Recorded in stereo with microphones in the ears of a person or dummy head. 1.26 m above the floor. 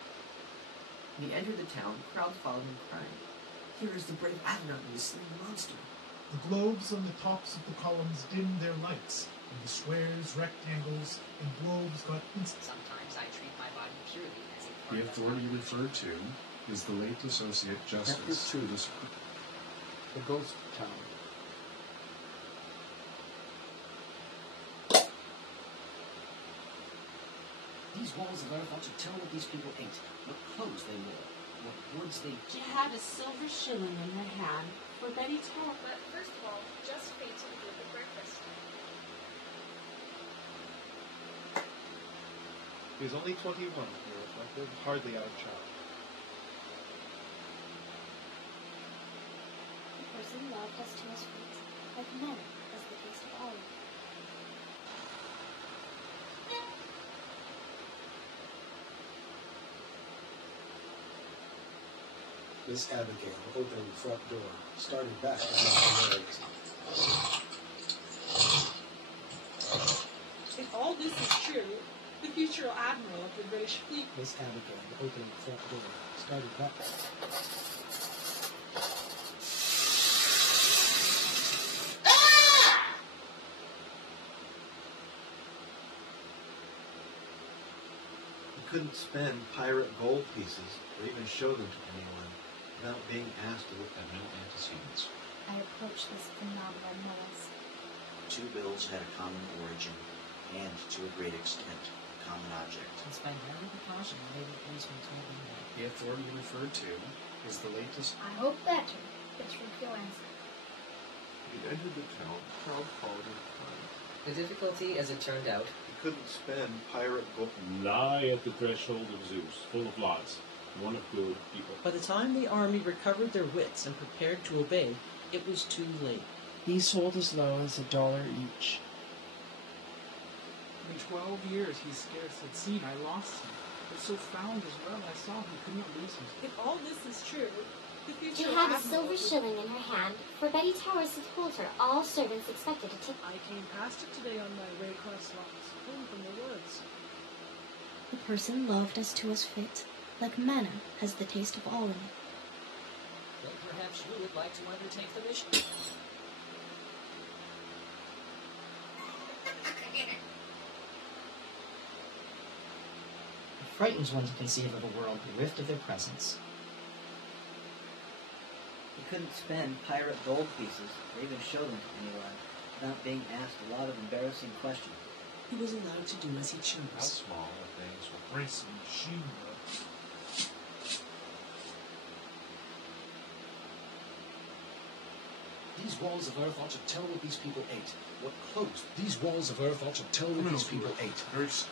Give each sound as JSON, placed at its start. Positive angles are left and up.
{"t": 1.2, "sound": "a man speaking", "side_deg": -65, "distance_m": 1.1}
{"t": 6.3, "sound": "a man speaking", "side_deg": -70, "distance_m": 1.1}
{"t": 12.6, "sound": "a man speaking", "side_deg": 15, "distance_m": 1.2}
{"t": 14.9, "sound": "a man speaking", "side_deg": -70, "distance_m": 0.8}
{"t": 18.1, "sound": "a man speaking", "side_deg": 20, "distance_m": 0.5}
{"t": 24.9, "sound": "a pop", "side_deg": 25, "distance_m": 1.1}
{"t": 27.9, "sound": "a man speaking", "side_deg": -35, "distance_m": 1.6}
{"t": 32.5, "sound": "a woman speaking", "side_deg": 45, "distance_m": 0.8}
{"t": 35.8, "sound": "a woman speaking", "side_deg": 10, "distance_m": 1.2}
{"t": 41.6, "sound": "a clap", "side_deg": 35, "distance_m": 1.0}
{"t": 43.0, "sound": "a man speaking", "side_deg": -35, "distance_m": 0.9}
{"t": 50.0, "sound": "a woman speaking", "side_deg": 5, "distance_m": 0.9}
{"t": 56.5, "sound": "a violin", "side_deg": -10, "distance_m": 1.0}
{"t": 62.6, "sound": "a man speaking", "side_deg": -20, "distance_m": 1.4}
{"t": 65.4, "sound": "chewing", "side_deg": -20, "distance_m": 1.7}
{"t": 70.6, "sound": "a woman speaking", "side_deg": 0, "distance_m": 1.1}
{"t": 74.1, "sound": "a man speaking", "side_deg": -50, "distance_m": 0.8}
{"t": 76.8, "sound": "writing", "side_deg": -20, "distance_m": 1.2}
{"t": 79.4, "sound": "frying", "side_deg": -55, "distance_m": 1.2}
{"t": 82.0, "sound": "a scream", "side_deg": 25, "distance_m": 1.0}
{"t": 88.6, "sound": "a man speaking", "side_deg": -25, "distance_m": 1.6}
{"t": 94.0, "sound": "a man speaking", "side_deg": -35, "distance_m": 1.2}
{"t": 95.5, "sound": "a woman speaking", "side_deg": -50, "distance_m": 0.8}
{"t": 98.3, "sound": "a man speaking", "side_deg": -20, "distance_m": 1.3}
{"t": 103.0, "sound": "a man speaking", "side_deg": -50, "distance_m": 1.3}
{"t": 105.8, "sound": "a man speaking", "side_deg": -50, "distance_m": 1.1}
{"t": 108.2, "sound": "a woman speaking", "side_deg": -25, "distance_m": 1.4}
{"t": 111.5, "sound": "a man speaking", "side_deg": 40, "distance_m": 0.8}
{"t": 114.2, "sound": "a man speaking", "side_deg": -40, "distance_m": 1.5}
{"t": 115.9, "sound": "a man speaking", "side_deg": 5, "distance_m": 1.2}
{"t": 117.6, "sound": "a man speaking", "side_deg": -35, "distance_m": 0.7}
{"t": 121.8, "sound": "a woman speaking", "side_deg": 50, "distance_m": 0.6}
{"t": 126.7, "sound": "a woman speaking", "side_deg": 40, "distance_m": 0.8}
{"t": 130.8, "sound": "a man speaking", "side_deg": -50, "distance_m": 0.6}
{"t": 136.4, "sound": "a woman speaking", "side_deg": 45, "distance_m": 0.5}
{"t": 138.3, "sound": "a woman speaking", "side_deg": 30, "distance_m": 0.7}
{"t": 143.2, "sound": "a woman speaking", "side_deg": -10, "distance_m": 0.6}
{"t": 148.1, "sound": "a woman speaking", "side_deg": -45, "distance_m": 0.5}
{"t": 153.4, "sound": "a man speaking", "side_deg": 80, "distance_m": 0.5}
{"t": 155.5, "sound": "crushing", "side_deg": -25, "distance_m": 0.6}
{"t": 159.0, "sound": "laughter", "side_deg": 25, "distance_m": 1.4}
{"t": 163.6, "sound": "a man speaking", "side_deg": -60, "distance_m": 0.9}
{"t": 169.0, "sound": "a man speaking", "side_deg": -35, "distance_m": 0.8}
{"t": 175.5, "sound": "a woman speaking", "side_deg": -50, "distance_m": 0.9}
{"t": 176.9, "sound": "a man speaking", "side_deg": 20, "distance_m": 1.5}
{"t": 178.3, "sound": "a man speaking", "side_deg": 45, "distance_m": 0.8}
{"t": 179.7, "sound": "a bird", "side_deg": -15, "distance_m": 0.5}
{"t": 185.8, "sound": "a man speaking", "side_deg": -30, "distance_m": 1.3}
{"t": 189.0, "sound": "a man speaking", "side_deg": 45, "distance_m": 0.6}
{"t": 190.3, "sound": "a man speaking", "side_deg": 45, "distance_m": 0.7}